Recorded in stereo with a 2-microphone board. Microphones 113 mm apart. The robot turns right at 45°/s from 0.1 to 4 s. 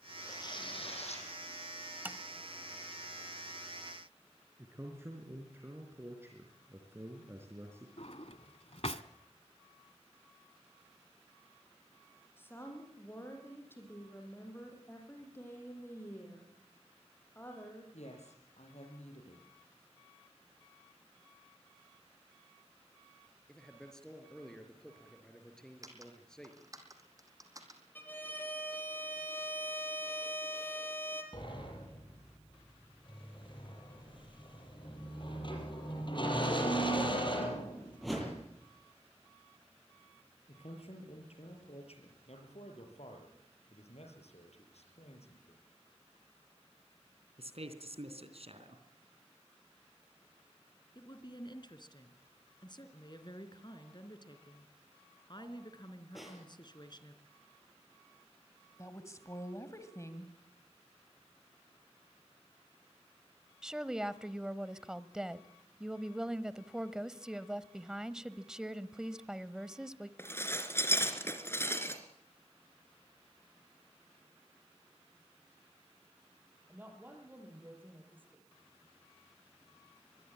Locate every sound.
0.2 s tearing paper: 30° left, 8.5 m; by 1.3 s 75° left, 8.5 m
2.0 s tapping: 15° right (ahead or behind), 1.3 m
4.6 s a man speaking: 20° right (ahead or behind), 4 m
8.0 s a drawer: 65° left (ahead or behind), 1.1 m
12.4 s a woman speaking: 20° left (ahead or behind), 8 m
17.9 s a woman speaking: 75° left (ahead or behind), 7.5 m
23.5 s a man speaking: 5° left (ahead or behind), 4.5 m
25.8 s typing on a keyboard: 30° right (ahead or behind), 3.5 m
27.9 s a violin: 20° left (ahead or behind), 3.5 m
31.3 s a sliding door: 45° left (ahead or behind), 6.5 m
38.0 s a whoosh: centre (ahead or behind), 7 m
40.5 s a man speaking: 65° left (ahead or behind), 5.5 m
42.3 s a man speaking: 70° left (ahead or behind), 6 m
47.4 s a man speaking: 65° right (ahead or behind), 3.5 m
51.0 s a woman speaking: 40° left (ahead or behind), 3 m
56.1 s a snare drum: centre (ahead or behind), 7 m
58.8 s a woman speaking: 30° left (ahead or behind), 1.9 m
63.6 s a woman speaking: 5° right (ahead or behind), 1.0 m
70.2 s dishes clattering: 20° left (ahead or behind), 2.5 m
76.7 s a woman speaking: 15° right (ahead or behind), 7.5 m